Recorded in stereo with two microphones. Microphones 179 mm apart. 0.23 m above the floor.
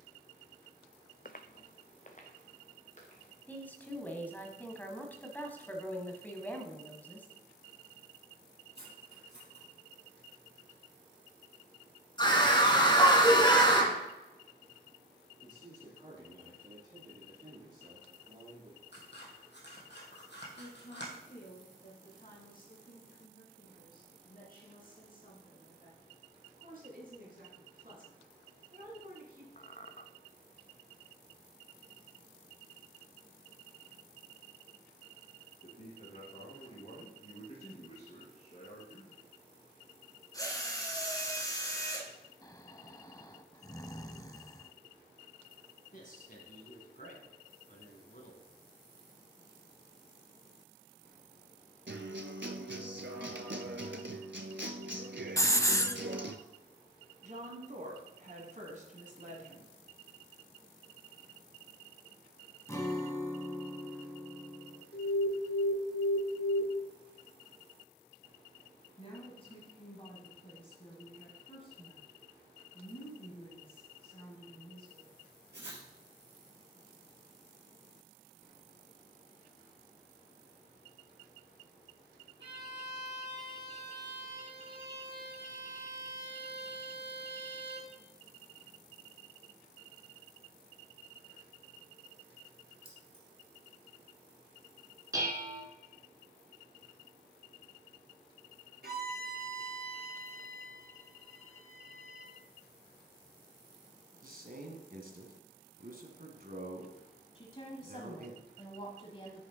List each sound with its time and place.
1.2 s footsteps: 50° left (ahead or behind), 0.6 m; by 3.3 s 40° left (ahead or behind), 3.5 m
3.5 s a woman speaking: 10° left (ahead or behind), 1.2 m
8.8 s cutlery clinking: 70° left (ahead or behind), 4.5 m
12.2 s a scream: 25° left (ahead or behind), 2 m
15.4 s a man speaking: 45° right (ahead or behind), 3 m
18.9 s scissors: 75° left (ahead or behind), 2.5 m
20.5 s a woman speaking: 55° left (ahead or behind), 3 m
26.6 s a woman speaking: 55° right (ahead or behind), 2.5 m
29.6 s a squeak: 50° left (ahead or behind), 0.6 m
35.6 s a man speaking: 50° left (ahead or behind), 2.5 m
40.3 s a drill: 20° left (ahead or behind), 2 m
42.4 s snoring: 20° left (ahead or behind), 0.5 m
45.9 s a man speaking: 50° left (ahead or behind), 1.7 m
51.9 s a guitar: 85° right, 0.7 m
55.4 s a hiss: 20° left (ahead or behind), 0.5 m
57.2 s a woman speaking: 45° right (ahead or behind), 1.7 m
62.7 s a guitar: 15° left (ahead or behind), 1.1 m
64.9 s an alarm: 75° left (ahead or behind), 4.5 m
69.0 s a woman speaking: 30° left (ahead or behind), 1.7 m
75.5 s writing: 80° right, 2.5 m
82.4 s a violin: 80° right, 3 m
92.8 s keys jangling: 30° right (ahead or behind), 2.5 m
95.1 s dishes clattering: 20° right (ahead or behind), 1.5 m
98.8 s a violin: 60° right (ahead or behind), 1.8 m
104.2 s a man speaking: 55° right (ahead or behind), 1.6 m
107.3 s a woman speaking: 30° left (ahead or behind), 1.1 m